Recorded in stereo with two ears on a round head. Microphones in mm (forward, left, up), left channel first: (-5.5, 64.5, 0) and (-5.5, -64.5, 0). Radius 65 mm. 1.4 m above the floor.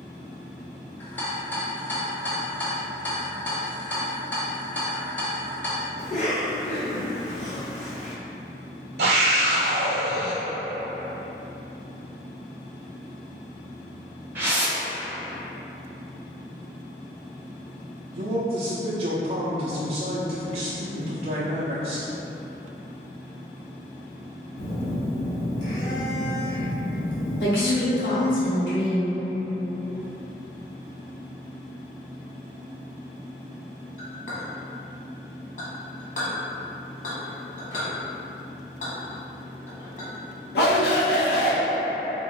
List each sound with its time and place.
1.0 s a rattle: 15° left (ahead or behind), 0.7 m
6.0 s a cough: 55° left (ahead or behind), 0.6 m
9.0 s a scream: 70° right (ahead or behind), 0.7 m
14.3 s a whoosh: 15° right (ahead or behind), 0.8 m
18.1 s a man speaking: 45° right (ahead or behind), 0.5 m
24.6 s a phone buzzing: 30° left (ahead or behind), 1.3 m
27.4 s a woman speaking: 80° left, 1.4 m
34.0 s a clink: 55° left (ahead or behind), 1.3 m
40.5 s a shout: 80° left, 1.1 m